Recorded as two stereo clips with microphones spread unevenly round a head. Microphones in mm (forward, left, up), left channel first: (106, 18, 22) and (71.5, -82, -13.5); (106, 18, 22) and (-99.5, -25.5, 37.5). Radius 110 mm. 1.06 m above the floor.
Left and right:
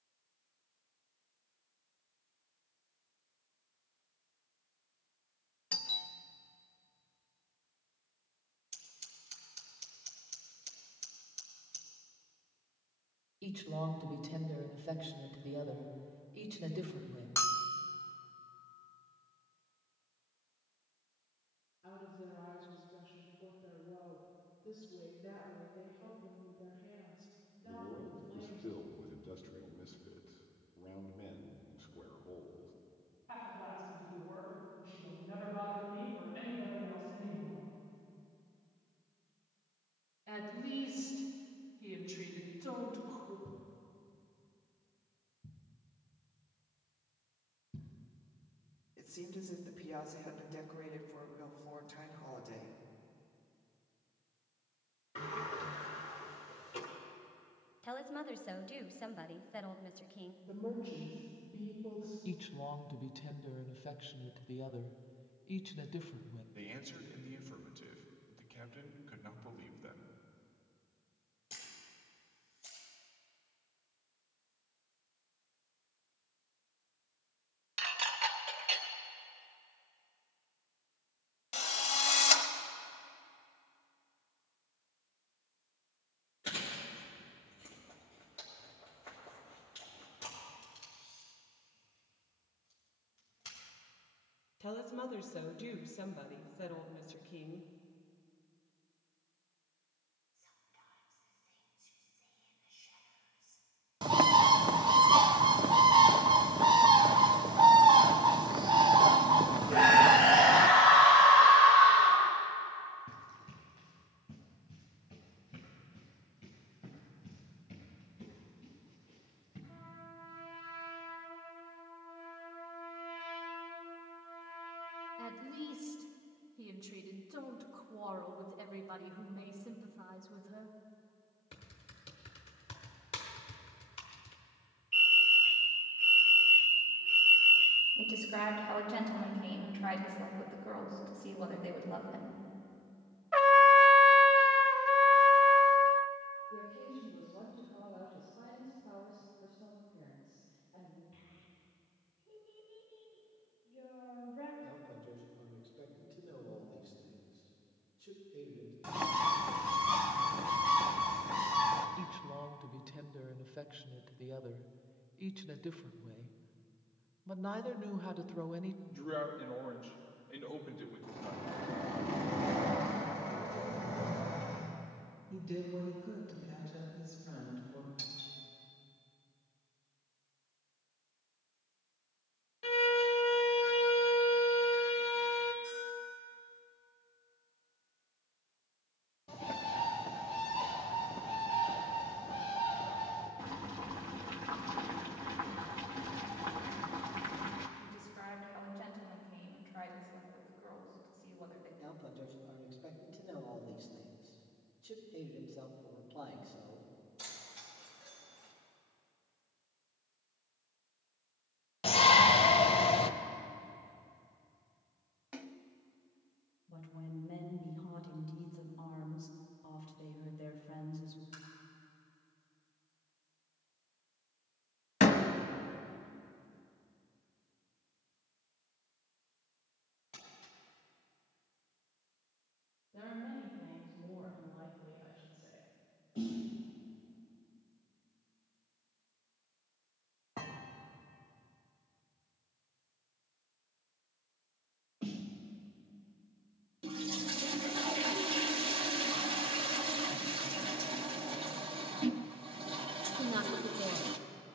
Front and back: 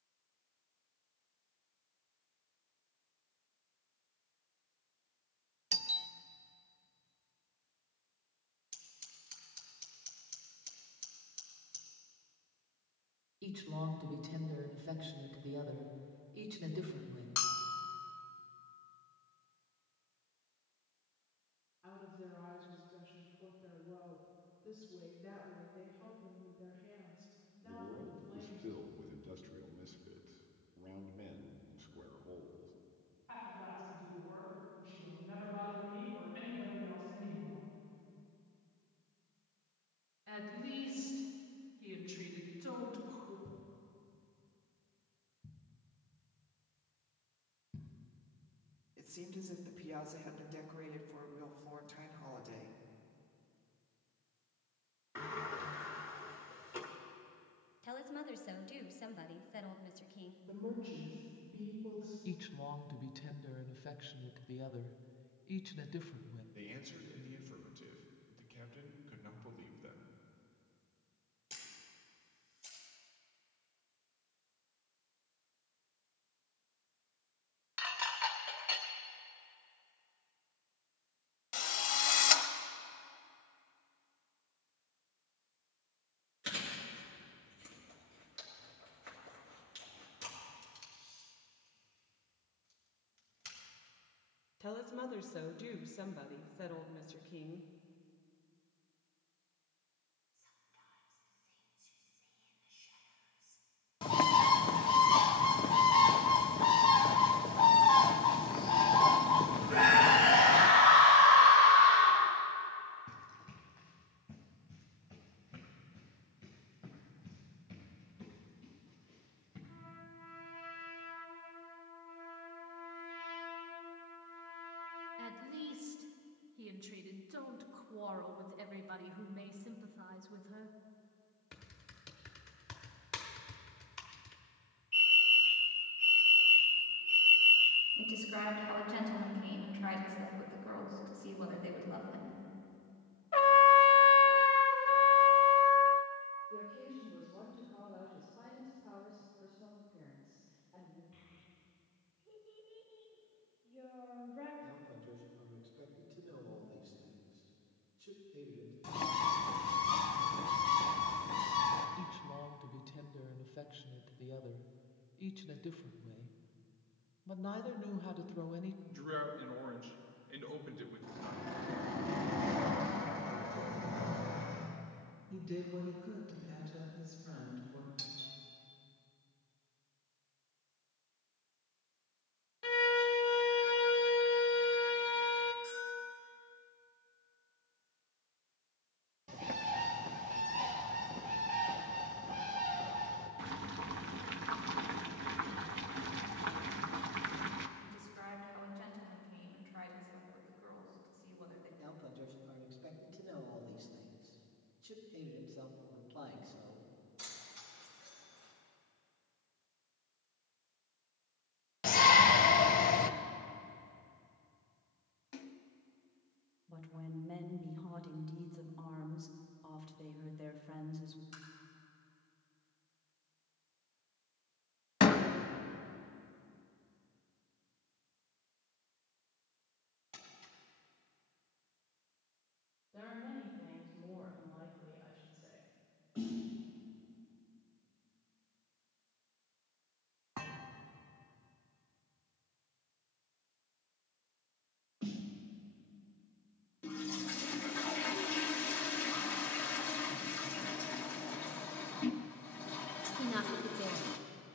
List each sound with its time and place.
5.7 s a doorbell: 170° left, 0.5 m
8.7 s scissors: 120° right, 2.5 m
13.4 s a woman speaking: 130° right, 2 m
17.4 s a bell: 15° left, 0.6 m
21.8 s a woman speaking: 110° left, 3.5 m
27.6 s a man speaking: 135° left, 1.4 m
33.3 s a woman speaking: 155° right, 6.5 m
40.3 s a woman speaking: 145° right, 5 m
43.5 s a thud: 110° left, 3.5 m
49.0 s a woman speaking: 130° left, 1.8 m
55.1 s a sliding door: 115° left, 1.4 m
57.8 s a woman speaking: 20° right, 0.9 m
60.4 s a woman speaking: 175° right, 2.5 m
62.2 s a woman speaking: 45° left, 0.8 m
66.5 s a man speaking: 110° right, 1.8 m
71.5 s a camera shutter: 130° left, 5 m
77.8 s dishes clattering: 90° right, 1.3 m
81.5 s a drill: 65° left, 0.8 m
86.4 s chewing: 155° left, 2.5 m
90.6 s tape being pulled: 145° left, 2.5 m
94.6 s a woman speaking: 80° left, 0.8 m
100.3 s whispering: 150° right, 5 m
104.0 s a bird: 55° right, 0.5 m
109.7 s a scream: 175° right, 6 m
113.1 s running footsteps: 105° left, 2.5 m; by 119.6 s 125° left, 7 m
119.7 s a trumpet: 170° right, 5.5 m
125.2 s a woman speaking: 145° right, 1.2 m
131.5 s typing on a keyboard: 100° left, 1.1 m
134.9 s a fire alarm: 40° right, 1.9 m
137.9 s a woman speaking: 170° right, 4.5 m
143.3 s a trumpet: 40° right, 0.6 m
146.5 s a woman speaking: 105° left, 4.5 m
151.1 s a child speaking: 110° left, 2 m
154.6 s a man speaking: 170° right, 3 m
158.8 s a bird: 45° right, 1.4 m
162.0 s a woman speaking: 40° right, 1.0 m
168.9 s a man speaking: 165° left, 1.2 m
171.0 s a zipper: 150° left, 6 m
175.3 s a woman speaking: 135° right, 4 m
178.0 s a doorbell: 170° right, 1.7 m
182.6 s a violin: 60° left, 0.8 m
185.6 s a bell: 110° left, 6 m
189.3 s a bird: 140° left, 1.0 m
193.4 s boiling: 170° left, 0.5 m
197.8 s a woman speaking: 150° right, 5.5 m
201.8 s a man speaking: 175° left, 2.5 m
207.2 s keys jangling: 170° right, 2.5 m
211.8 s a shout: 40° left, 0.8 m
215.3 s a splash: 25° right, 0.9 m
216.7 s a woman speaking: 105° left, 1.2 m
221.3 s tapping: 135° left, 4 m
225.0 s a door slam: 80° left, 1.1 m
230.1 s crumpling: 130° left, 3 m
232.9 s a woman speaking: 105° left, 5.5 m
236.2 s a snare drum: 115° left, 6.5 m
240.4 s a thud: 175° right, 1.1 m
245.0 s a snare drum: 135° right, 1.5 m
246.8 s a toilet flushing: 70° right, 0.7 m
253.2 s a woman speaking: 80° right, 0.9 m